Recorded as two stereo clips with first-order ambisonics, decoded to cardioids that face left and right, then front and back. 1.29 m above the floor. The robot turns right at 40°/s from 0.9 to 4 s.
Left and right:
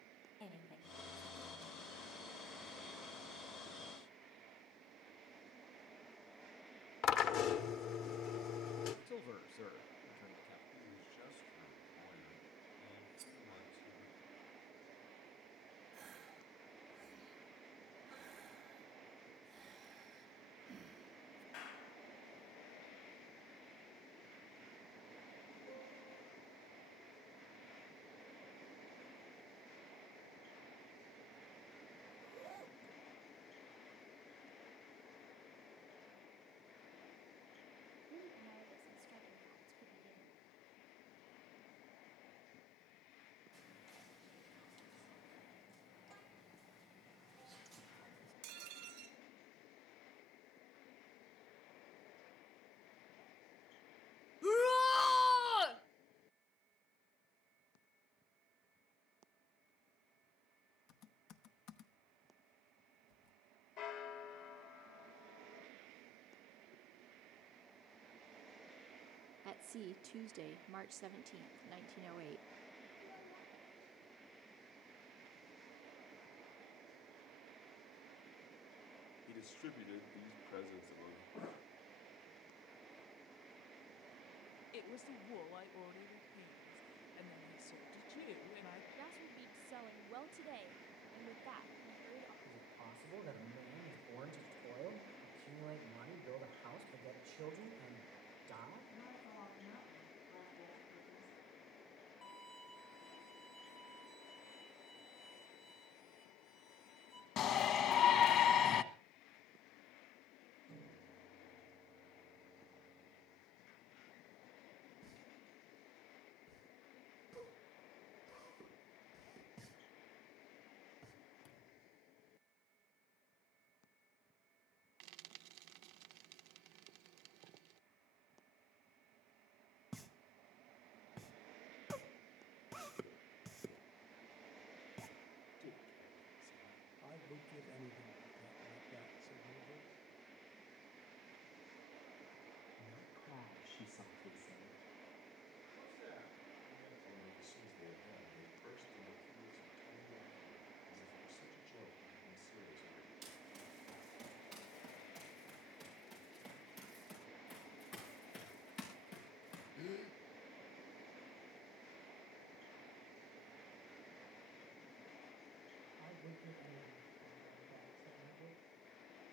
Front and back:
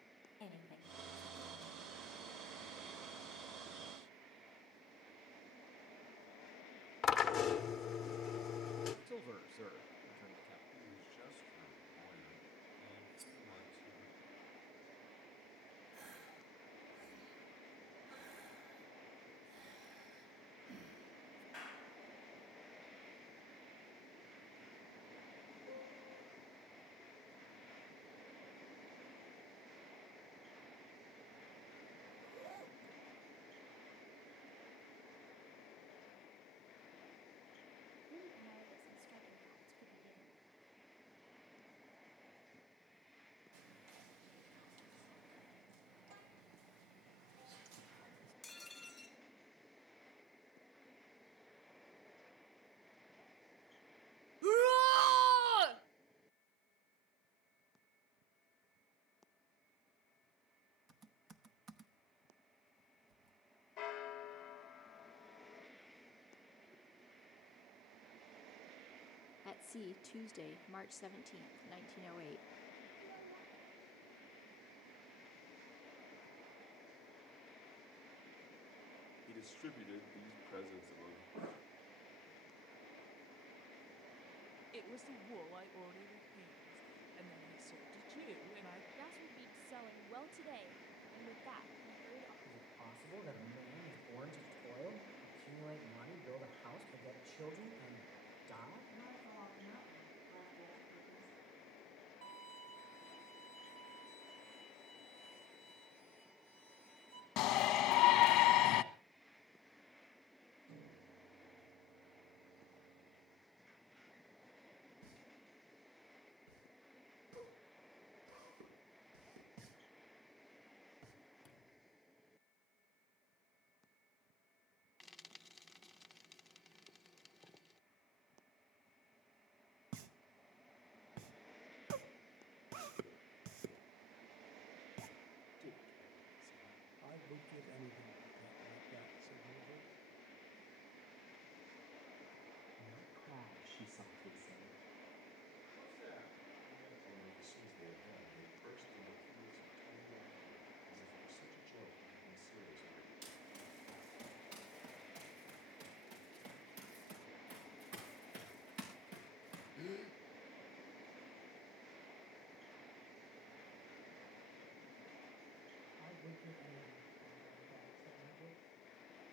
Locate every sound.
0.4 s a woman speaking: 30° left, 3 m; by 1.8 s 65° left, 3 m
7.0 s a drill: 65° left, 1.3 m
9.1 s a man speaking: 115° left, 0.7 m
10.7 s a man speaking: 70° left, 2.5 m
13.2 s cutlery clinking: 115° right, 2.5 m
15.9 s a gasp: 145° right, 0.9 m
21.5 s a clap: 105° left, 7.5 m
25.7 s a piano: 140° left, 3 m
32.1 s a zipper: 140° right, 0.5 m
38.1 s a woman speaking: 150° right, 3 m
43.5 s whispering: 165° right, 1.3 m
48.4 s dishes clattering: 90° right, 1.3 m
54.4 s a shout: 165° left, 0.7 m
60.9 s typing on a keyboard: 120° left, 0.9 m
63.8 s a bell: 50° left, 1.0 m
69.4 s a woman speaking: 70° right, 0.5 m
73.0 s a child speaking: 170° left, 2.5 m
79.3 s a man speaking: 85° left, 1.9 m
81.3 s a thud: 140° left, 5.5 m
84.7 s a woman speaking: 110° left, 1.0 m
89.0 s a woman speaking: 130° right, 0.5 m
92.4 s a man speaking: 125° right, 2.5 m
98.9 s a woman speaking: 125° left, 10 m
102.2 s a violin: 160° left, 4.5 m
107.4 s a shout: 40° left, 1.2 m
110.7 s a microwave: 170° right, 4 m
115.0 s a pop: 175° left, 9.5 m
119.6 s a pop: 170° right, 2.5 m
121.4 s a sliding door: 75° left, 2 m
125.0 s frying: 90° right, 0.6 m
129.9 s a pop: straight behind, 1.0 m
135.6 s a man speaking: 100° left, 2.5 m
137.0 s a man speaking: 175° left, 1.3 m
142.8 s a woman speaking: 140° left, 1.7 m
145.7 s a man speaking: 140° right, 9.5 m
147.1 s a man speaking: 140° left, 8 m
153.2 s running footsteps: 165° right, 9.5 m; by 159.7 s 130° left, 6 m
159.8 s a gasp: 65° left, 5 m
166.0 s a man speaking: 120° right, 2.5 m